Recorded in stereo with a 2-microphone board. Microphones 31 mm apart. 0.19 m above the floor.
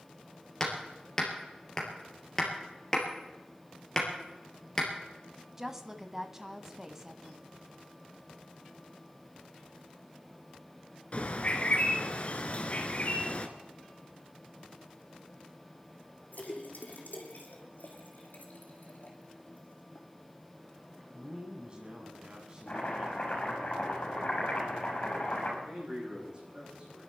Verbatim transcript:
Just look at that child's face, Edwin. Any reader of this preface or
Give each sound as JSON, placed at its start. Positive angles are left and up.
{"t": 0.6, "sound": "hammering", "side_deg": 20, "distance_m": 3.5}
{"t": 5.6, "sound": "a woman speaking", "side_deg": -15, "distance_m": 1.0}
{"t": 11.1, "sound": "a bird", "side_deg": 45, "distance_m": 1.3}
{"t": 16.3, "sound": "a splash", "side_deg": 65, "distance_m": 2.5}
{"t": 21.1, "sound": "a man speaking", "side_deg": -35, "distance_m": 1.7}
{"t": 22.7, "sound": "chopping", "side_deg": 50, "distance_m": 6.5}
{"t": 25.6, "sound": "a man speaking", "side_deg": -30, "distance_m": 9.5}